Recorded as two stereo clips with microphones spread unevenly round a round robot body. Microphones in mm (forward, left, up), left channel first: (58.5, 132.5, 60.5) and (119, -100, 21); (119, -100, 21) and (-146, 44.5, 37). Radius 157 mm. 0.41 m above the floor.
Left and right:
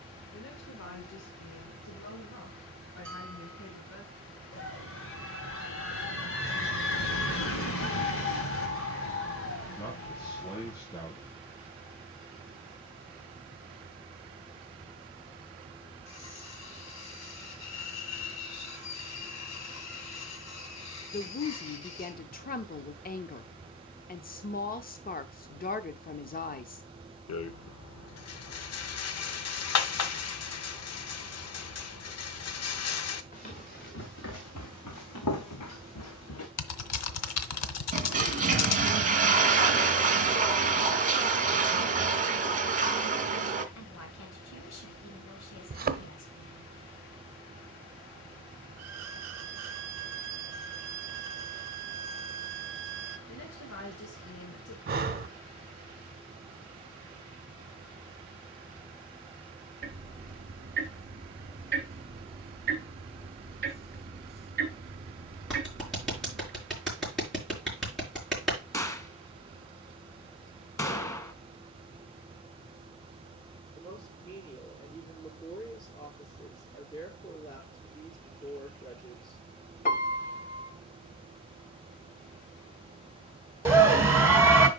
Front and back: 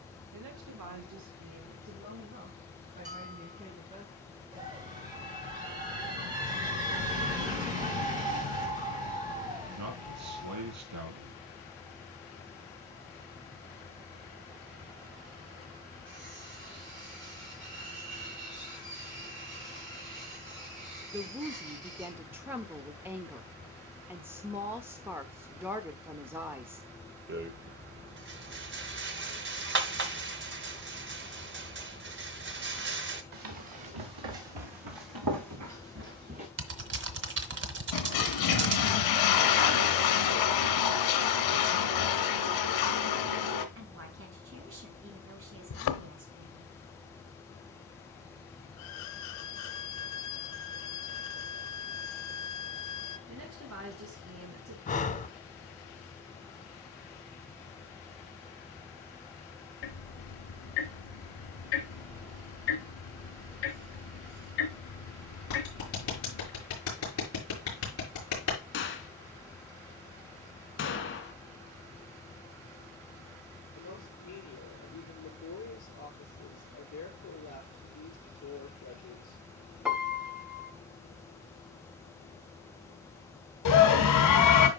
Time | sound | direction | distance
0.3 | a woman speaking | 160° left | 1.3 m
3.0 | a bell | 155° right | 1.2 m
4.5 | a scream | 75° left | 4 m
9.8 | a man speaking | straight behind | 4 m
16.1 | cutlery clinking | 95° left | 2 m
21.1 | a woman speaking | 70° left | 0.8 m
27.3 | a rattle | 100° left | 0.9 m
33.3 | running footsteps | 170° left | 2.5 m
36.6 | typing on a keyboard | 95° left | 0.9 m
37.9 | a toilet flushing | 15° right | 1.8 m
43.8 | a woman speaking | 100° left | 3 m
45.7 | a thud | 30° right | 1.0 m
48.8 | a violin | 65° right | 0.7 m
53.3 | a woman speaking | 120° left | 2.5 m
54.9 | breathing | 80° right | 1.0 m
59.8 | ticking | 25° right | 2.5 m
65.5 | a clap | 15° left | 5.5 m
68.7 | a gunshot | 25° left | 1.0 m
73.8 | a woman speaking | 25° left | 6 m
79.8 | a piano | 60° left | 1.2 m
83.7 | a scream | straight ahead | 3 m